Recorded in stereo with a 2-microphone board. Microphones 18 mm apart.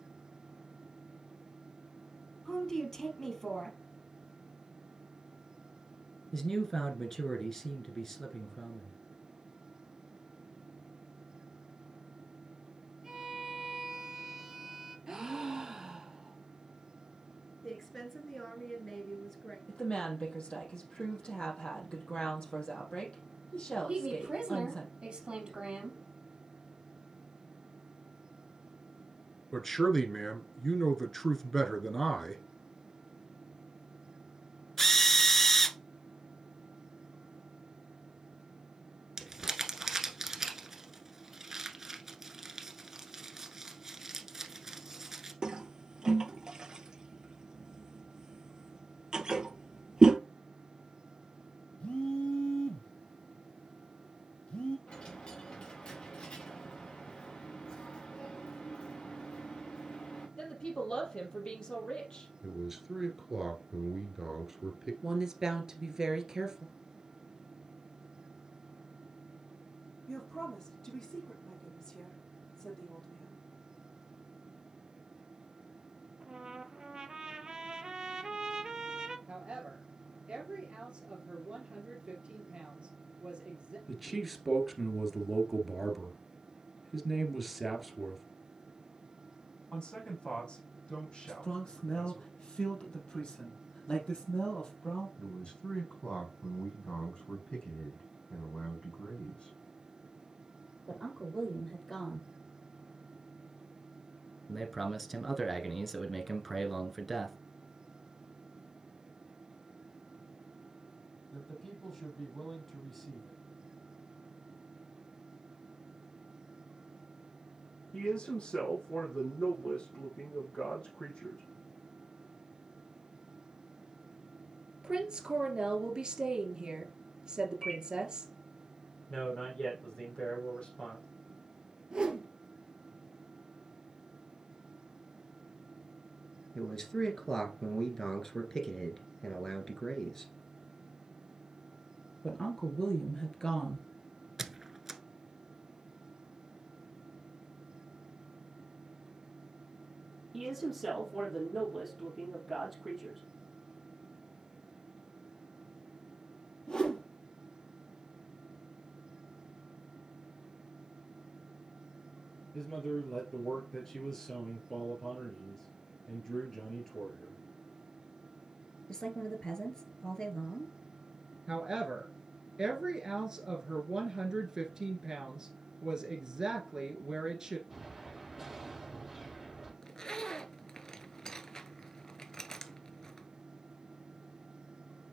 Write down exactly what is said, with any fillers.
Whom do you take me for? His newfound maturity seemed to be slipping from him. The expense of the Army and Navy was great. If the man Bickersdyke is proved to have had good grounds for his outbreak, he shall Keep escape. Keep me prisoner, unsent exclaimed Graham. But surely, ma'am, you know the truth better than I. People love him for being so rich. It was three o'clock when we donks were picked. One is bound to be very careful. You have promised to be secret, my good monsieur, said the old man. However, every ounce of her one hundred fifteen pounds was exempt. The chief spokesman was the local barber. His name was Sapsworth. On second thoughts, don't shout. Strong smell filled the prison, like the smell of brown. It was three o'clock when we donks were picketed and allowed to graze. But Uncle William had gone. And they promised him other agonies that would make him pray long for death. That the people should be willing to receive it. He is himself one of the noblest looking of God's creatures. Prince Coronel will be staying here, said the princess. No, not yet, was the invariable response. It was three o'clock when we donks were picketed and allowed to graze. But Uncle William had gone. He is himself one of the noblest looking of God's creatures. His mother let the work that she was sewing fall upon her knees and drew Johnny toward her. Just like one of the peasants all day long? However, every ounce of her one hundred fifteen pounds was exactly where it should be.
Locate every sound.
2.5 s a woman speaking: 25° left (ahead or behind), 2.5 m
6.3 s a man speaking: 25° left (ahead or behind), 1.7 m
13.0 s a violin: 15° right (ahead or behind), 2.5 m
15.1 s a gasp: 30° right (ahead or behind), 1.2 m
17.6 s a woman speaking: 25° left (ahead or behind), 1.2 m
19.7 s a woman speaking: 65° left (ahead or behind), 4 m
23.9 s a woman speaking: 55° right (ahead or behind), 2.5 m
29.5 s a man speaking: 15° left (ahead or behind), 1.1 m
34.8 s a drill: 20° left (ahead or behind), 0.5 m
39.2 s crumpling: 20° right (ahead or behind), 1.1 m
45.4 s a toilet flushing: 35° right (ahead or behind), 0.6 m
51.8 s a phone buzzing: 70° left (ahead or behind), 1.1 m
54.9 s a dropped coin: 70° left (ahead or behind), 3 m
60.4 s a woman speaking: 55° left (ahead or behind), 3 m
62.4 s a man speaking: 15° right (ahead or behind), 1.5 m
65.0 s a woman speaking: 30° right (ahead or behind), 1.5 m
70.1 s a woman speaking: 55° left (ahead or behind), 3 m
76.2 s a trumpet: 40° right (ahead or behind), 0.8 m
79.3 s a woman speaking: 55° right (ahead or behind), 1.9 m
83.9 s a man speaking: 5° left (ahead or behind), 1.4 m
89.7 s a man speaking: 65° left (ahead or behind), 4.5 m
91.3 s a man speaking: 65° left (ahead or behind), 4 m
95.2 s a man speaking: 70° left (ahead or behind), 5 m
100.9 s a woman speaking: 15° left (ahead or behind), 3 m
104.5 s a man speaking: 5° left (ahead or behind), 1.2 m
111.3 s a man speaking: 10° left (ahead or behind), 3.5 m
117.9 s a man speaking: 70° left (ahead or behind), 3.5 m
124.8 s a woman speaking: 45° right (ahead or behind), 2 m
127.6 s a microwave: 55° left (ahead or behind), 3 m
129.1 s a man speaking: 60° left (ahead or behind), 4 m
131.9 s a whoosh: 50° right (ahead or behind), 1.2 m
136.6 s a man speaking: 30° left (ahead or behind), 1.9 m
142.2 s a woman speaking: 40° left (ahead or behind), 2 m
144.4 s a squeak: 20° right (ahead or behind), 0.6 m
150.3 s a man speaking: 15° right (ahead or behind), 3 m
156.7 s a whoosh: 50° left (ahead or behind), 3 m
162.5 s a man speaking: 20° left (ahead or behind), 2.5 m
168.9 s a woman speaking: 45° left (ahead or behind), 1.7 m
171.5 s a woman speaking: 30° right (ahead or behind), 1.2 m
177.7 s an explosion: 15° right (ahead or behind), 3.5 m
179.8 s a zipper: 35° left (ahead or behind), 0.7 m